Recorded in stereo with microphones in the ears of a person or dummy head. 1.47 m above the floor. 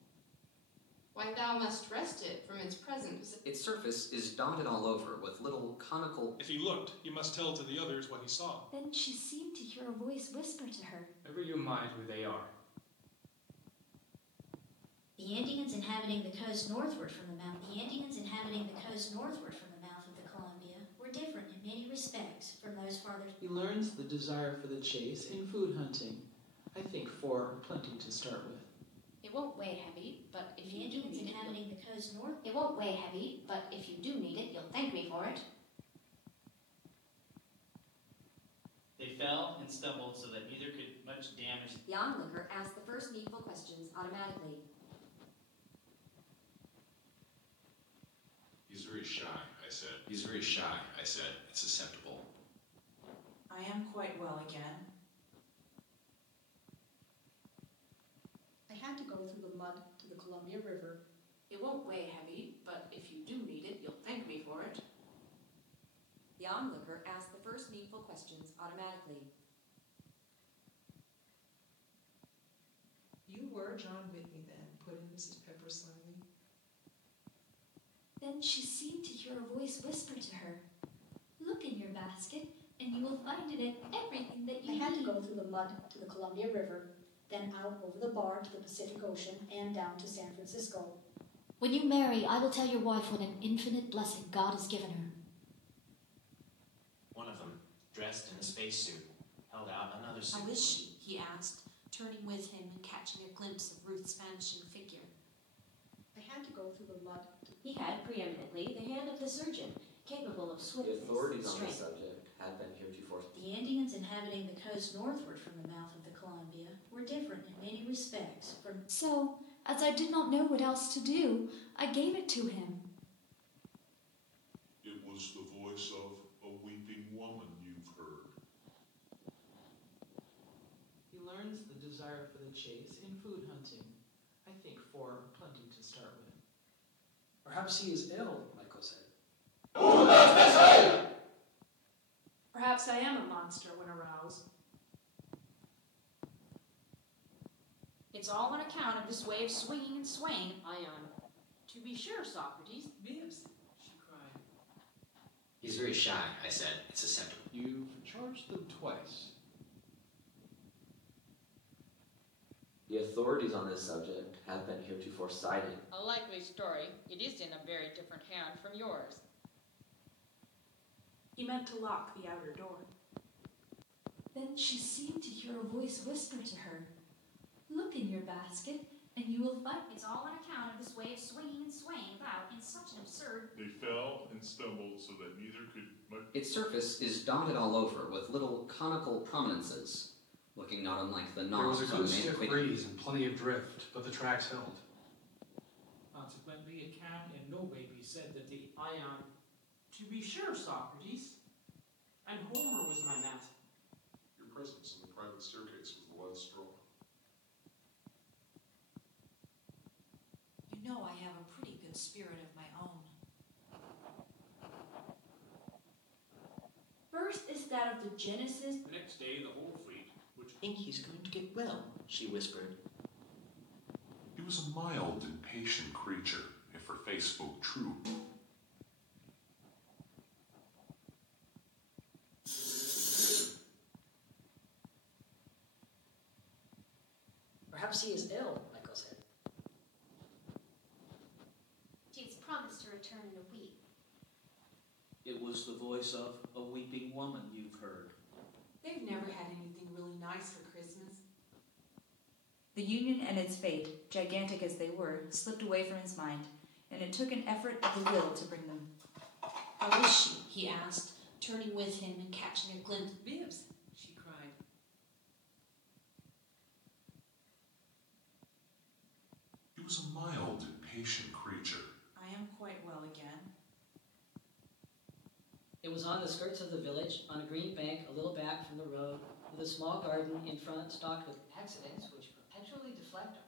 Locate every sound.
1.1 s a woman speaking: 25° left (ahead or behind), 1.7 m
3.5 s a man speaking: 85° left, 0.7 m
6.4 s a man speaking: 30° left (ahead or behind), 0.7 m
8.7 s a woman speaking: 10° left (ahead or behind), 0.6 m
11.2 s a man speaking: 15° right (ahead or behind), 1.0 m
15.2 s a woman speaking: centre (ahead or behind), 1.3 m
17.6 s a woman speaking: 35° left (ahead or behind), 1.8 m
23.4 s a woman speaking: 20° right (ahead or behind), 0.6 m
29.2 s a woman speaking: 30° left (ahead or behind), 0.7 m
30.6 s a woman speaking: 40° right (ahead or behind), 1.1 m
32.4 s a woman speaking: 25° left (ahead or behind), 1.0 m
39.0 s a man speaking: 40° right (ahead or behind), 1.3 m
41.9 s a woman speaking: 60° left (ahead or behind), 0.7 m
48.7 s a man speaking: centre (ahead or behind), 1.8 m
50.1 s a man speaking: 60° left (ahead or behind), 1.1 m
53.5 s a woman speaking: 20° left (ahead or behind), 1.3 m
58.7 s a woman speaking: 60° right (ahead or behind), 0.7 m
61.5 s a woman speaking: 75° right (ahead or behind), 1.0 m
66.4 s a woman speaking: 40° right (ahead or behind), 0.5 m
73.3 s a woman speaking: 45° left (ahead or behind), 1.4 m
78.2 s a woman speaking: 35° left (ahead or behind), 1.1 m
84.7 s a woman speaking: 25° left (ahead or behind), 1.4 m
91.6 s a woman speaking: 30° left (ahead or behind), 0.6 m
97.1 s a man speaking: 25° left (ahead or behind), 2.0 m
100.3 s a woman speaking: 85° right, 0.6 m
106.2 s a woman speaking: 40° left (ahead or behind), 2.0 m
107.6 s a woman speaking: 5° right (ahead or behind), 1.0 m
110.8 s a man speaking: 50° right (ahead or behind), 0.7 m
113.3 s a woman speaking: 15° left (ahead or behind), 1.5 m
118.9 s a woman speaking: 55° left (ahead or behind), 0.7 m
124.8 s a man speaking: 35° right (ahead or behind), 1.3 m
131.1 s a woman speaking: 10° right (ahead or behind), 0.6 m
137.4 s a man speaking: 20° left (ahead or behind), 1.7 m
139.8 s a shout: 40° left (ahead or behind), 1.1 m
142.5 s a woman speaking: 55° right (ahead or behind), 0.7 m
148.1 s a woman speaking: 25° right (ahead or behind), 0.7 m
150.6 s a man speaking: centre (ahead or behind), 0.8 m
153.0 s a woman speaking: 55° left (ahead or behind), 1.1 m
155.6 s a man speaking: 15° left (ahead or behind), 1.2 m
157.5 s a man speaking: 30° right (ahead or behind), 0.7 m
162.9 s a man speaking: 10° right (ahead or behind), 0.8 m
165.9 s a woman speaking: 30° left (ahead or behind), 0.6 m
171.4 s a woman speaking: 10° left (ahead or behind), 0.9 m
174.3 s a woman speaking: 15° right (ahead or behind), 1.0 m
179.9 s a woman speaking: 65° left (ahead or behind), 0.9 m
183.6 s a man speaking: 5° left (ahead or behind), 1.2 m
186.3 s a man speaking: 40° left (ahead or behind), 0.5 m
191.5 s a man speaking: 15° left (ahead or behind), 2.0 m
196.1 s a man speaking: 80° right, 0.8 m
198.8 s a man speaking: 45° right (ahead or behind), 0.9 m
202.5 s a chime: 40° left (ahead or behind), 1.1 m
204.4 s a man speaking: 70° right (ahead or behind), 1.1 m
210.7 s a woman speaking: 55° left (ahead or behind), 1.0 m
217.1 s a woman speaking: 55° right (ahead or behind), 1.0 m
218.8 s a man speaking: 75° right (ahead or behind), 0.7 m
220.6 s a man speaking: 25° left (ahead or behind), 0.8 m
224.4 s a man speaking: 15° left (ahead or behind), 0.7 m
228.1 s a snare drum: 45° right (ahead or behind), 1.0 m
232.4 s a zipper: 35° left (ahead or behind), 1.9 m
237.7 s a man speaking: 40° left (ahead or behind), 1.1 m
242.1 s a woman speaking: centre (ahead or behind), 1.5 m
245.2 s a man speaking: 15° left (ahead or behind), 0.8 m
248.8 s a woman speaking: 15° right (ahead or behind), 1.8 m
252.8 s a woman speaking: 50° left (ahead or behind), 0.6 m
257.8 s a running tap: centre (ahead or behind), 1.8 m
259.8 s a woman speaking: 35° right (ahead or behind), 0.9 m
263.2 s a woman speaking: 55° right (ahead or behind), 0.6 m
269.8 s a man speaking: 85° right, 1.1 m
272.1 s a woman speaking: 55° right (ahead or behind), 0.5 m
275.8 s a man speaking: 40° left (ahead or behind), 1.4 m
281.5 s a man speaking: 5° right (ahead or behind), 1.9 m